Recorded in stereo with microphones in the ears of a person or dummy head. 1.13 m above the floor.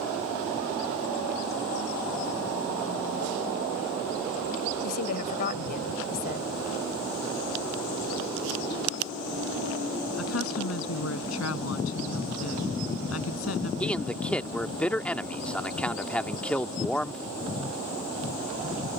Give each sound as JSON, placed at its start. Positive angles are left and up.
{"t": 4.8, "sound": "a woman speaking", "side_deg": 50}
{"t": 10.2, "sound": "a woman speaking", "side_deg": 80}
{"t": 13.8, "sound": "a man speaking", "side_deg": 5}